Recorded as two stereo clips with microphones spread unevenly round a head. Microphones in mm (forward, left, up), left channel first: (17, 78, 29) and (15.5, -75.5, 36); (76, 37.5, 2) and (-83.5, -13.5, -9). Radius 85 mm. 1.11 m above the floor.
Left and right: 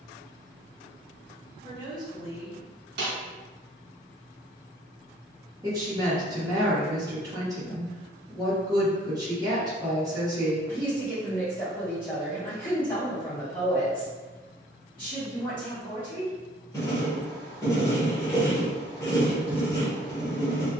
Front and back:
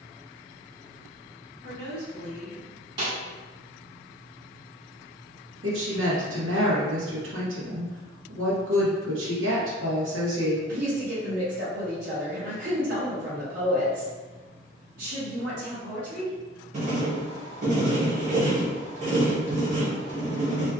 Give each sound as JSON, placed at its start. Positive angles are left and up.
{"t": 1.6, "sound": "a woman speaking", "azimuth_deg": -155, "distance_m": 1.2}
{"t": 3.0, "sound": "a snare drum", "azimuth_deg": -95, "distance_m": 1.3}
{"t": 5.6, "sound": "a woman speaking", "azimuth_deg": -160, "distance_m": 0.9}
{"t": 10.7, "sound": "a woman speaking", "azimuth_deg": 170, "distance_m": 1.0}
{"t": 16.7, "sound": "writing", "azimuth_deg": 160, "distance_m": 1.1}